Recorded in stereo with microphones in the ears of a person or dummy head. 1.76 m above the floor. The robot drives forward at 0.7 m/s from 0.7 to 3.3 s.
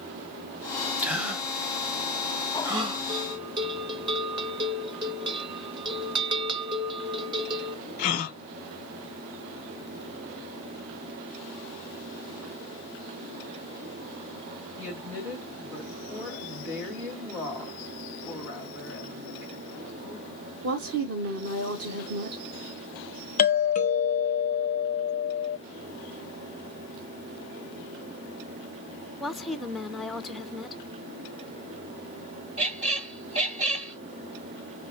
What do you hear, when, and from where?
1.0 s a gasp: 15° right (ahead or behind), 2.5 m; by 3.0 s 30° right (ahead or behind), 1.1 m
3.1 s a bell: 25° right (ahead or behind), 1.0 m; by 7.8 s 30° right (ahead or behind), 0.8 m
8.0 s a gasp: 40° left (ahead or behind), 1.2 m
14.8 s a woman speaking: 10° right (ahead or behind), 2.5 m
20.6 s a woman speaking: 55° right (ahead or behind), 0.7 m
23.4 s a doorbell: 45° left (ahead or behind), 0.5 m
29.2 s a woman speaking: centre (ahead or behind), 0.6 m
32.6 s a squeak: 45° right (ahead or behind), 1.0 m